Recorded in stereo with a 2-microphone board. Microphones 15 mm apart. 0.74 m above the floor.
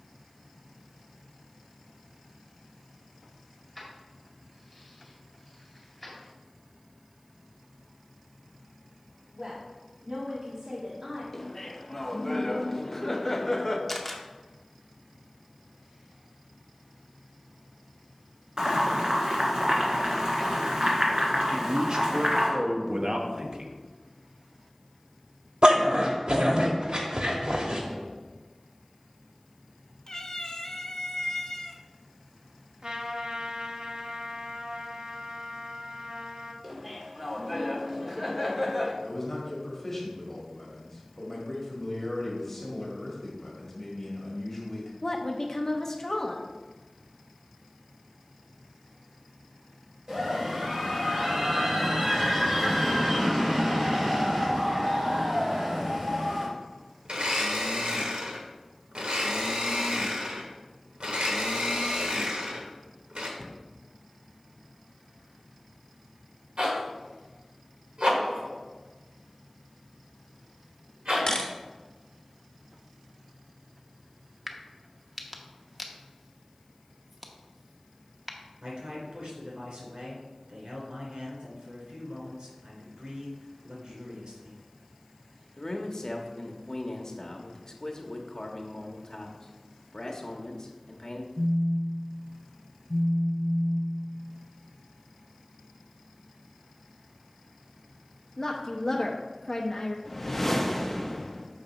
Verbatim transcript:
Well, no one can say that I... No, better. He reached for a probe without thinking. I was not yet proficient with all the weapons, but my great familiarity with similar earthly weapons made me an unusually... What would become of Estrella? I tried to push the device away. They held my hands, and for a few moments I could breathe luxuriously. The room itself had been Queen Anne style, with exquisite wood carving marble tiles, brass ornaments, and painted. Lock, you lubber, cried an Irish.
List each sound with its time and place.
3.8 s keys jangling: 5° right (ahead or behind), 2 m
9.3 s a woman speaking: 45° right (ahead or behind), 1.5 m
11.3 s laughter: 20° left (ahead or behind), 0.9 m
13.9 s a camera shutter: 5° left (ahead or behind), 0.8 m
18.6 s boiling: 45° right (ahead or behind), 1.8 m
21.5 s a man speaking: 45° right (ahead or behind), 0.9 m
25.6 s a dog barking: 65° right (ahead or behind), 1.0 m
30.1 s a cat meowing: 35° left (ahead or behind), 1.1 m
32.8 s a trumpet: 50° right (ahead or behind), 0.7 m
36.6 s laughter: 20° right (ahead or behind), 1.6 m
39.0 s a man speaking: 15° left (ahead or behind), 2.0 m
45.0 s a woman speaking: 25° left (ahead or behind), 0.7 m
50.1 s a scream: 40° right (ahead or behind), 3.5 m
57.0 s a blender: 85° right, 1.1 m
63.4 s a cupboard door: 10° right (ahead or behind), 0.7 m
66.6 s a zipper: 70° right (ahead or behind), 1.8 m
71.3 s a camera shutter: 40° left (ahead or behind), 1.0 m
74.5 s a crack: 10° right (ahead or behind), 0.8 m
78.6 s a man speaking: 65° right (ahead or behind), 3 m
85.6 s a man speaking: 40° left (ahead or behind), 0.9 m
91.4 s a phone buzzing: 55° right (ahead or behind), 0.5 m
98.4 s a woman speaking: 25° left (ahead or behind), 0.7 m
100.0 s a whoosh: 10° left (ahead or behind), 0.7 m